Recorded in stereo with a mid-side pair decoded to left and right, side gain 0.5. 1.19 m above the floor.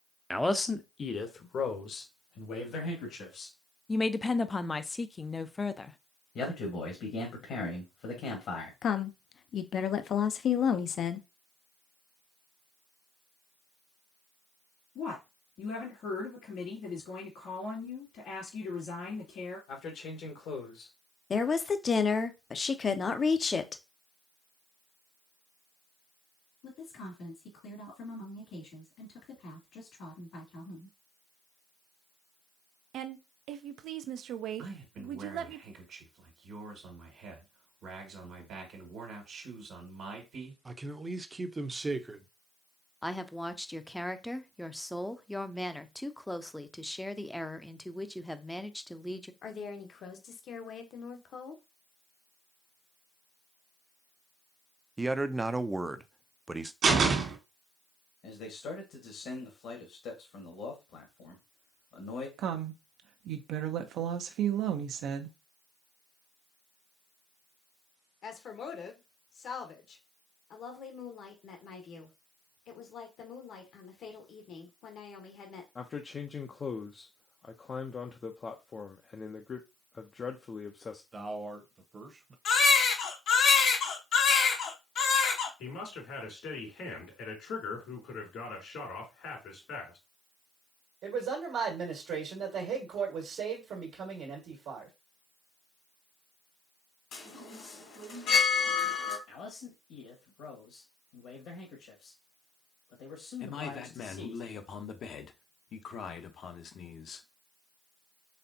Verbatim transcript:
Alice and Edith rose and waved their handkerchiefs. You may depend upon my seeking no further. The other two boys began preparing for the campfire. Come, you'd better let philosophy alone, he said. What? You haven't heard of a committee that is going to call on you to ask you to resign the care? After changing clothes. There was the dinner, but she could not reach it. With this confidence, he cleared out from among the acacias and took the path just trodden by Calhoun. And if you please, Mister Waite, I have been would wearing you let me... a handkerchief like yours on my head, rags on my back, and worn-out shoes on my feet. I can at least keep them sacred. I have watched your character, your soul, your manner too closely to share the error into which you have managed to lead your... Are there any crows to scare away at the North Pole? He uttered not a word, but he... As they started to descend the flight of steps from the loft platform, annoyed... Come, you'd better let philosophy alone, he said. As for motive, salvage. A lovely moonlight met my view. It was like the moonlight on the fatal evening when Naomi had met... After changing clothes, I climbed onto the platform, and in the grip of dreadfully obsessed... Thou art the first? He must have had a steady hand and a trigger who could have got a shot off half as fast. It was under my administration that the Hague Court was saved from becoming an empty farce. Alice and Edith rose and waved their handkerchiefs. But they were soon Am I that man who lay upon the bed? He cried upon his knees.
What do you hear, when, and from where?
0.3 s a man speaking: straight ahead, 0.6 m; by 3.5 s 70° left, 2.5 m
3.9 s a woman speaking: 25° left, 0.5 m
6.3 s a man speaking: 60° left, 1.5 m
8.8 s a woman speaking: 55° left, 0.6 m
14.9 s a woman speaking: 65° left, 2 m
19.7 s a man speaking: 70° left, 1.4 m
21.3 s a woman speaking: 35° left, 0.6 m
26.6 s a woman speaking: 70° left, 2.5 m
32.9 s a woman speaking: 65° right, 0.5 m
34.6 s a man speaking: 70° right, 1.6 m
40.6 s a man speaking: 25° right, 0.7 m
43.0 s a woman speaking: 5° left, 0.6 m
49.4 s a woman speaking: 55° left, 1.0 m
55.0 s a man speaking: 15° right, 0.5 m
56.8 s a door slam: 50° right, 1.5 m
58.2 s a man speaking: 65° left, 1.7 m
62.4 s a woman speaking: 70° right, 0.7 m
68.2 s a woman speaking: 55° left, 1.1 m
70.5 s a woman speaking: 60° left, 1.2 m
75.8 s a man speaking: 35° left, 0.6 m
81.1 s a man speaking: 30° right, 1.0 m
82.5 s a baby crying: 65° left, 1.0 m
85.6 s a man speaking: 70° left, 2.5 m
91.0 s a man speaking: 70° right, 1.4 m
97.1 s a chime: 70° left, 2 m
99.3 s a man speaking: 70° left, 1.8 m
103.4 s a man speaking: 55° left, 0.9 m